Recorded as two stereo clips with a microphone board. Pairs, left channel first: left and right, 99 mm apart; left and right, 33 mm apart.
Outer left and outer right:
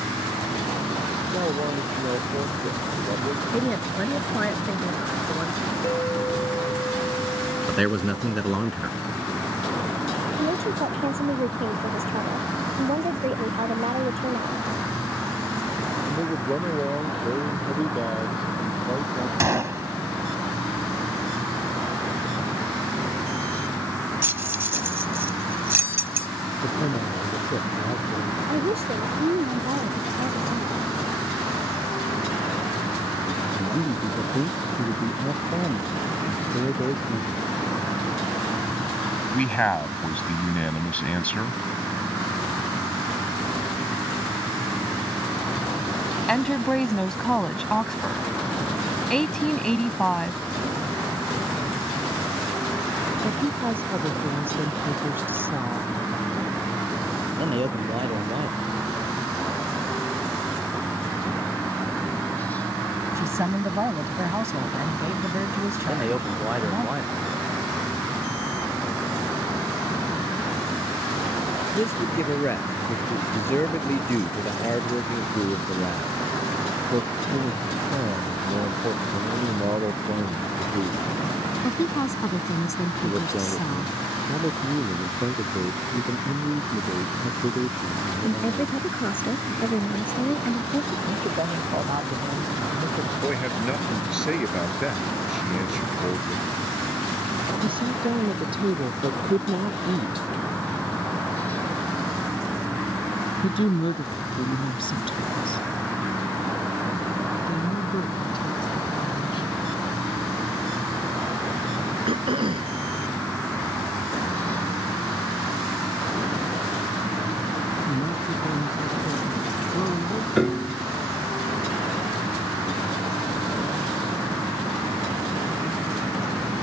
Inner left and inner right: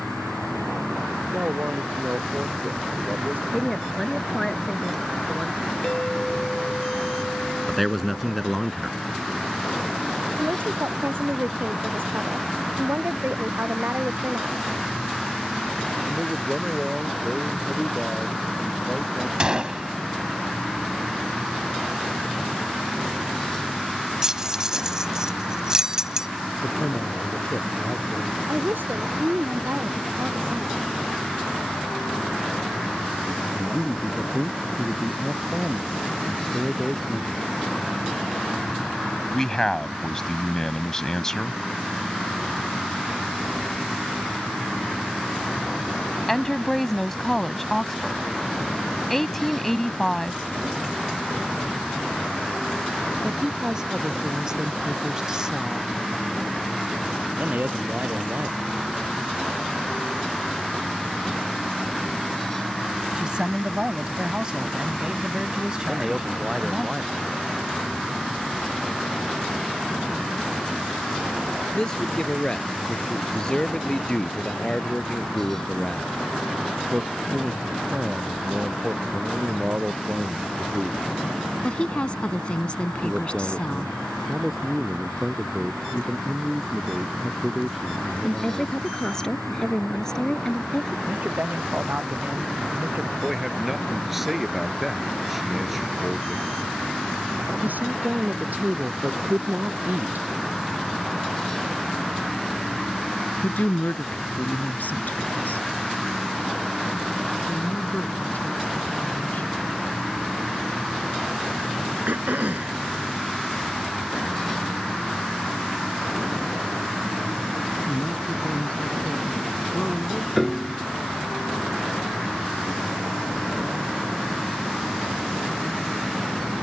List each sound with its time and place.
1.3 s a man speaking: 65° right (ahead or behind); by 3.4 s 55° right (ahead or behind)
3.5 s a woman speaking: 10° left (ahead or behind)
5.8 s a clink: 30° left (ahead or behind)
7.7 s a man speaking: centre (ahead or behind)
10.4 s a woman speaking: 75° right (ahead or behind)
16.1 s a man speaking: 5° right (ahead or behind)
19.4 s a gunshot: 30° right (ahead or behind)
24.2 s keys jangling: 25° right (ahead or behind)
26.6 s a man speaking: 45° left (ahead or behind)
28.5 s a woman speaking: 80° right
33.5 s a man speaking: centre (ahead or behind)
39.3 s a man speaking: 15° left (ahead or behind)
46.3 s a woman speaking: 5° left (ahead or behind)
53.2 s a woman speaking: 20° right (ahead or behind)
57.4 s a man speaking: 60° right (ahead or behind)
63.1 s a man speaking: 30° right (ahead or behind)
65.9 s a man speaking: 10° right (ahead or behind)
71.7 s a man speaking: 25° left (ahead or behind)
76.9 s a man speaking: 50° right (ahead or behind)
81.6 s a woman speaking: 35° left (ahead or behind)
83.0 s a man speaking: 10° right (ahead or behind)
88.2 s a woman speaking: 20° left (ahead or behind)
91.1 s a man speaking: 65° right (ahead or behind)
93.2 s a man speaking: 10° right (ahead or behind)
97.6 s a woman speaking: 60° right (ahead or behind)
103.4 s a woman speaking: 60° left (ahead or behind)
107.5 s a woman speaking: 55° left (ahead or behind)
112.1 s throat clearing: 65° right (ahead or behind)
117.9 s a man speaking: 35° left (ahead or behind)
120.4 s a piano: centre (ahead or behind)